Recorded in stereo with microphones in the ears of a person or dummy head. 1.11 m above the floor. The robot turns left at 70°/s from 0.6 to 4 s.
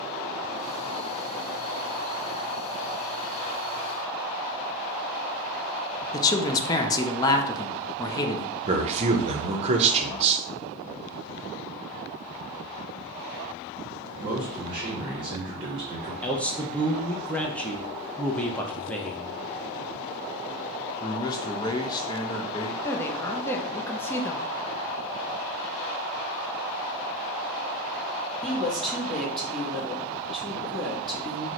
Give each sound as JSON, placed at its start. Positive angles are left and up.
{"t": 6.1, "sound": "a man speaking", "side_deg": 20, "distance_m": 0.7}
{"t": 8.7, "sound": "a man speaking", "side_deg": -30, "distance_m": 0.7}
{"t": 14.2, "sound": "a man speaking", "side_deg": -25, "distance_m": 0.8}
{"t": 16.2, "sound": "a man speaking", "side_deg": 5, "distance_m": 0.7}
{"t": 21.0, "sound": "a man speaking", "side_deg": 25, "distance_m": 0.6}
{"t": 22.9, "sound": "a woman speaking", "side_deg": 15, "distance_m": 0.5}
{"t": 28.4, "sound": "a woman speaking", "side_deg": 5, "distance_m": 1.0}